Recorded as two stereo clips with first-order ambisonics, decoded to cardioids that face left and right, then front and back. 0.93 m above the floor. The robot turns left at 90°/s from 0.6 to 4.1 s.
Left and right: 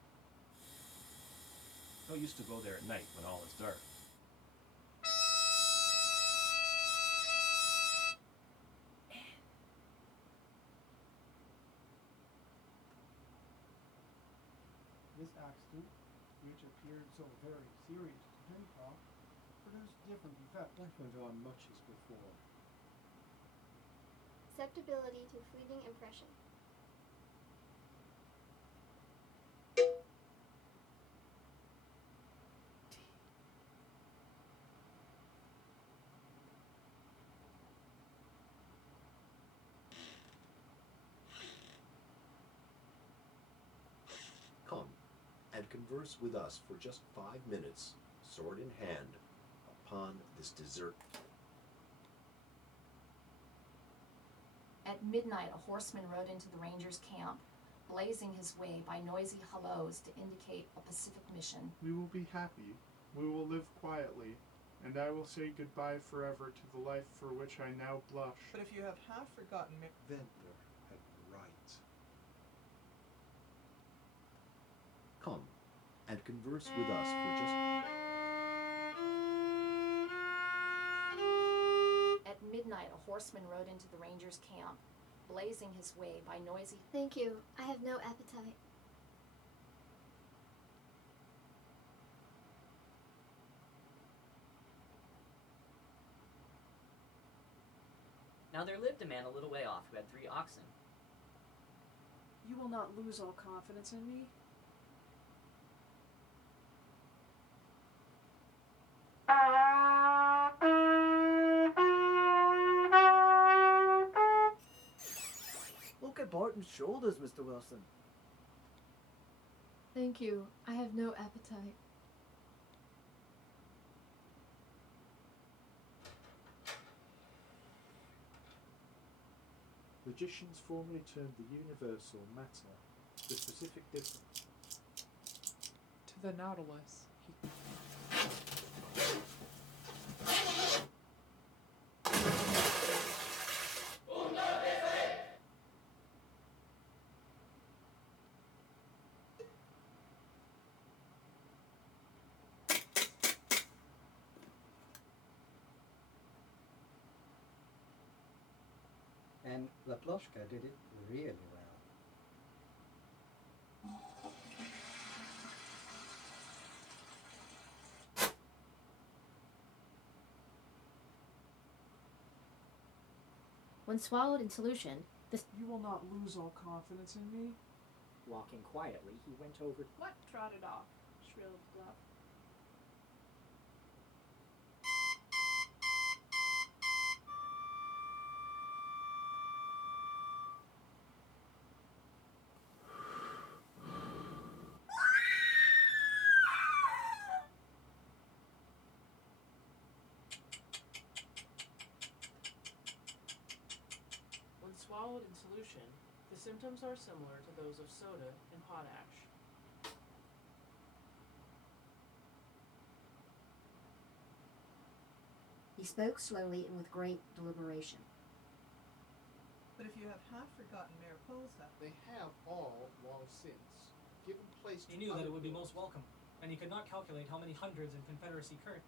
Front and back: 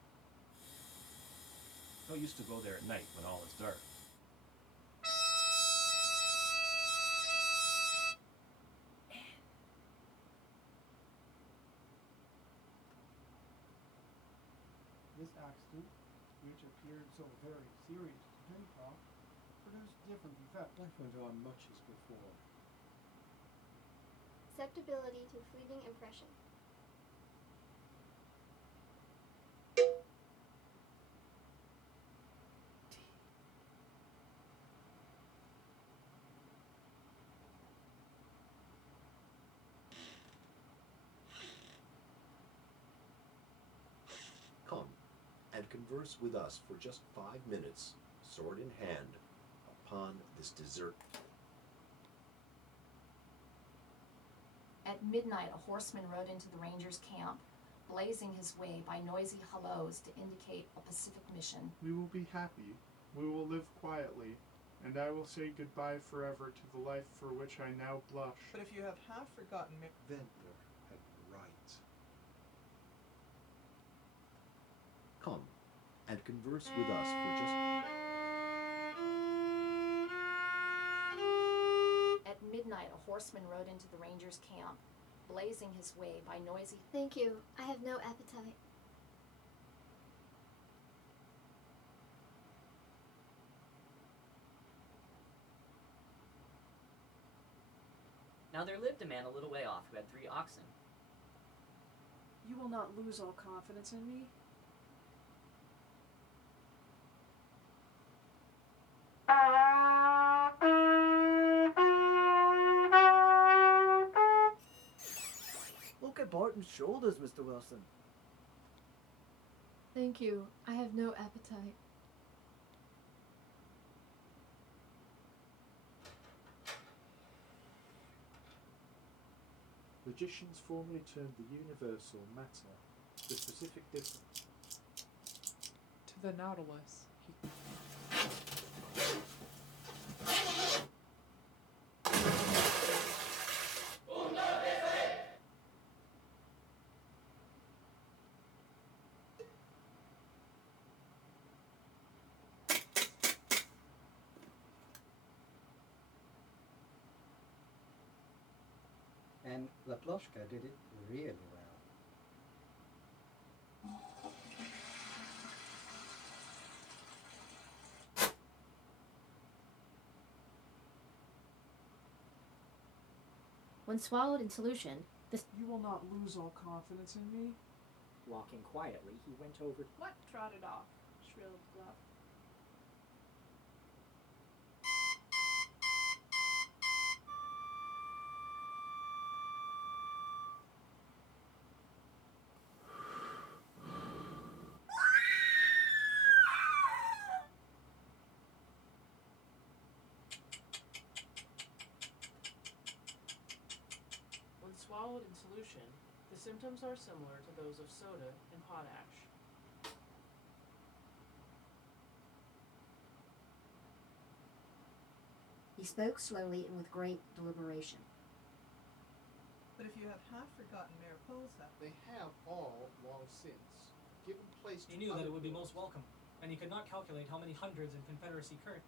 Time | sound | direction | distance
2.1 | a man speaking | 95° right | 1.8 m
5.0 | a trumpet | 100° left | 0.8 m
9.1 | whispering | 30° left | 0.7 m
15.1 | a man speaking | 125° left | 1.1 m
20.8 | a man speaking | 5° right | 1.1 m
24.5 | a woman speaking | 100° right | 0.6 m
29.8 | a cowbell | 165° left | 0.8 m
32.9 | whispering | 170° left | 0.7 m
39.9 | a squeak | 110° left | 0.8 m
44.7 | a man speaking | 150° left | 0.9 m
51.0 | a microwave | 15° right | 0.6 m
54.9 | a woman speaking | 15° left | 1.3 m
61.8 | a man speaking | 120° right | 1.0 m
68.5 | a woman speaking | 80° right | 0.8 m
70.0 | a man speaking | 125° left | 0.8 m
75.2 | a man speaking | 10° left | 0.5 m
76.7 | a violin | 85° left | 1.2 m
82.2 | a woman speaking | 35° right | 0.7 m
86.9 | a woman speaking | straight ahead | 0.8 m
98.5 | a man speaking | 110° left | 1.1 m
102.4 | a woman speaking | 115° left | 0.8 m
109.3 | a trumpet | 20° left | 1.4 m
114.6 | a squeak | 40° left | 1.1 m
116.0 | a man speaking | straight behind | 0.6 m
120.0 | a woman speaking | 165° left | 0.7 m
126.0 | a sliding door | 80° left | 1.4 m
130.1 | a man speaking | 135° left | 0.7 m
133.2 | chewing | 125° right | 0.6 m
136.1 | a woman speaking | 15° left | 0.6 m
137.4 | a zipper | 80° left | 1.5 m
142.1 | a splash | 165° right | 0.6 m
144.1 | a shout | 110° left | 1.2 m
149.4 | a cowbell | 165° left | 1.2 m
152.7 | a gunshot | 125° left | 0.7 m
159.4 | a man speaking | 75° left | 1.3 m
163.8 | a toilet flushing | 25° left | 1.4 m
168.2 | a whoosh | 5° left | 0.8 m
173.9 | a woman speaking | 120° left | 0.7 m
175.5 | a woman speaking | 10° right | 1.1 m
178.3 | a man speaking | 25° left | 1.6 m
180.0 | a woman speaking | 75° left | 1.2 m
184.8 | an alarm clock | 10° left | 0.7 m
187.3 | a flute | 75° left | 1.0 m
192.6 | breathing | 85° left | 0.5 m
194.9 | a scream | 145° left | 0.9 m
200.3 | ticking | 45° left | 1.1 m
204.6 | a woman speaking | 70° left | 1.3 m
209.8 | a snare drum | 95° left | 1.5 m
215.8 | a woman speaking | 45° left | 1.0 m
219.8 | a woman speaking | 15° left | 1.6 m
221.8 | a man speaking | 115° left | 1.1 m
224.9 | a man speaking | 70° left | 1.5 m